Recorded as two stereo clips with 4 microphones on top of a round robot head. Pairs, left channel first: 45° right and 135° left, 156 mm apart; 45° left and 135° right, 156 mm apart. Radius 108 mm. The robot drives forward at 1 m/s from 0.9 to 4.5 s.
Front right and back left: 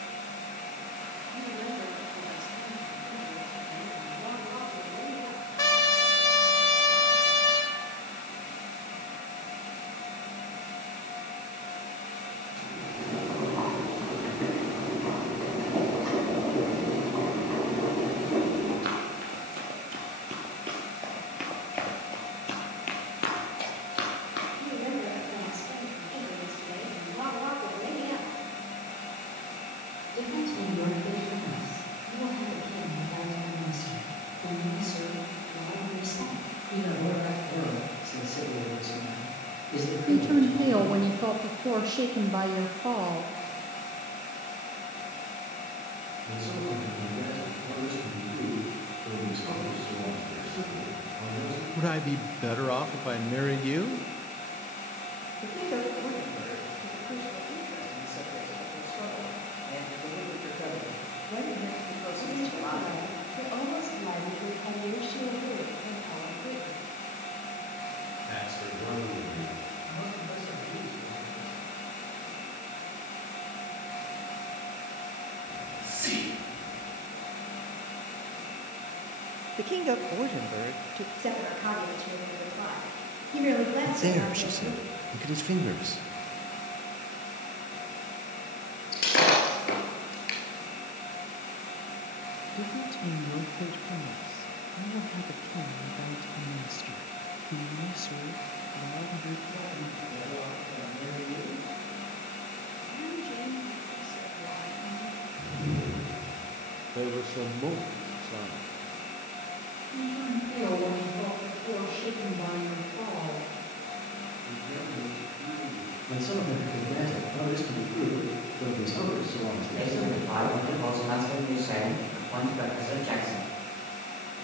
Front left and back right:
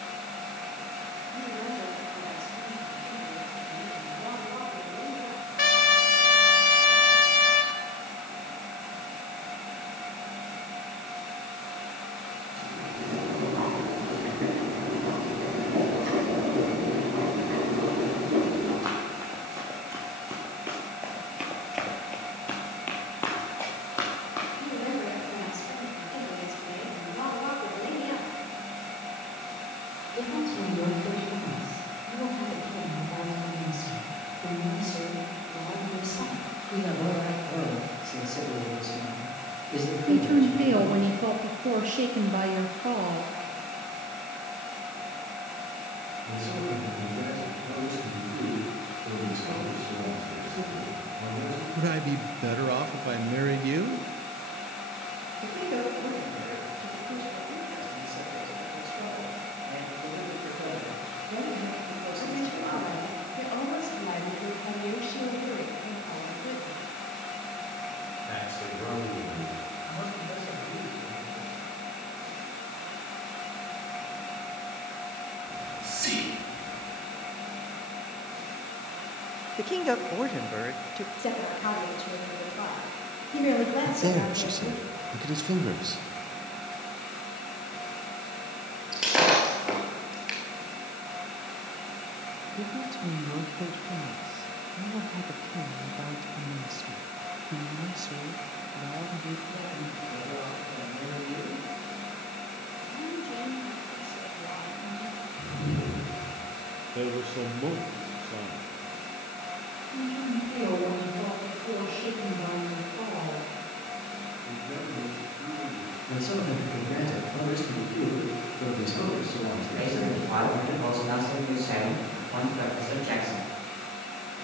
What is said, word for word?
If I tell you our future place, you will have a king without a minister. The minister will always stop. Qui lavora per loro senza direzione. You turned pale when you felt the floor shaken by your fall. When someone can imagine others can be rude, or there's others who want to be simple, unless... Would I be better off if I married you? The thing about women married to the personal interest in the subject of the struggle, and delivered the gun, only have the closest to eye. Det overskrevne for karriärkirurgi and Paul Whitney. That's the wrong one. I must confess I do. See. The king of Oldenburg took Stefan Arkadievich made no reply. He merely glanced at There, she said. Look at his fingers. If I tell you your fate plans, you will have a king without a minister. The minister will always be better off than marry you. And Jane said, why me? There was a moment's silence. You turned pale when you felt the floor shaken by your fall. When someone had taken granted, others can be rude, though there's others who want to. nineteen ninety-five, Leonard Boston last heard you sang on Professor Jackson.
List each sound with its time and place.
1.3 s a woman speaking: 165° left, 2.5 m; by 5.5 s 175° left, 5.5 m
5.6 s a trumpet: 20° left, 0.9 m
12.6 s boiling: 140° right, 6 m
18.8 s running footsteps: 155° left, 2 m; by 24.5 s 30° right, 2 m
24.6 s a woman speaking: 85° left, 3.5 m
30.1 s a woman speaking: 20° right, 5.5 m
36.6 s a man speaking: 40° right, 2.5 m
40.1 s a woman speaking: 160° right, 0.8 m
46.2 s a man speaking: 170° right, 5 m
51.8 s a man speaking: 125° right, 0.6 m
55.4 s a man speaking: 120° right, 2.5 m
62.2 s a woman speaking: 10° left, 2.0 m
68.3 s a man speaking: 30° right, 4.5 m
69.9 s a man speaking: 30° right, 5 m
75.5 s whispering: 145° right, 3 m
79.6 s a man speaking: 130° left, 0.6 m
81.2 s a woman speaking: 95° left, 1.8 m
83.8 s a man speaking: 165° left, 0.8 m
88.9 s breaking glass: 50° right, 1.6 m
92.5 s a woman speaking: 70° right, 0.6 m
99.5 s a man speaking: 85° right, 2.5 m
102.9 s a woman speaking: 10° right, 1.0 m
105.4 s a whoosh: 55° left, 3.5 m
107.0 s a man speaking: 170° right, 0.8 m
109.9 s a woman speaking: 110° right, 4.5 m
114.4 s a man speaking: 150° left, 2.5 m
116.1 s a man speaking: 20° left, 3 m
119.8 s a man speaking: 150° right, 5.5 m